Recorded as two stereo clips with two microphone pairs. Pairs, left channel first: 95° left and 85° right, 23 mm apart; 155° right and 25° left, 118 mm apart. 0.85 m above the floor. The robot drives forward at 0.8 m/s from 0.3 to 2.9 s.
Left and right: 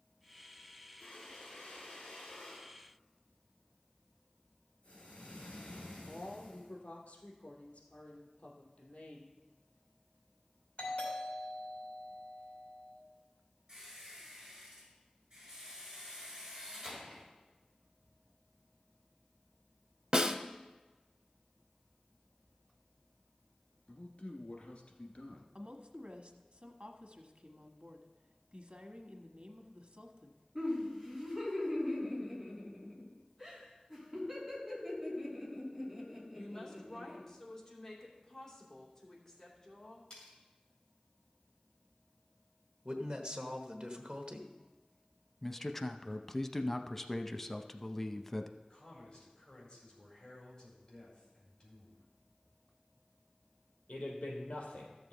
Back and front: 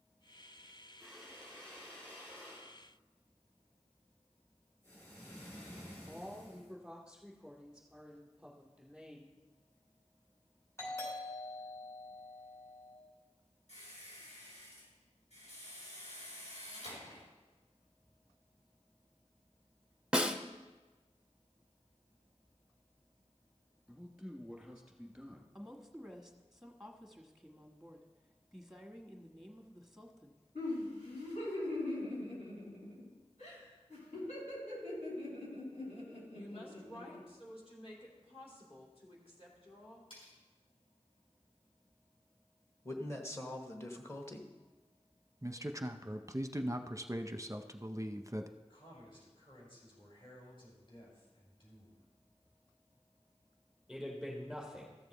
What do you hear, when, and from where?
1.0 s breathing: 120° left, 3.5 m; by 6.7 s 135° left, 4.5 m
6.1 s a woman speaking: 110° left, 2.5 m
10.8 s a doorbell: 140° left, 5 m
13.7 s a squeak: 140° right, 5 m
20.1 s a snare drum: 50° right, 0.7 m
23.9 s a man speaking: 110° left, 1.7 m
25.6 s a woman speaking: 60° right, 1.3 m
30.6 s laughter: 160° right, 5.5 m
36.3 s a woman speaking: 175° left, 2.5 m
40.1 s cutlery clinking: 165° left, 5 m
42.9 s a man speaking: 95° right, 1.2 m
45.4 s a man speaking: 35° left, 0.5 m
48.6 s a man speaking: 165° left, 4 m
53.9 s a man speaking: 115° left, 3.5 m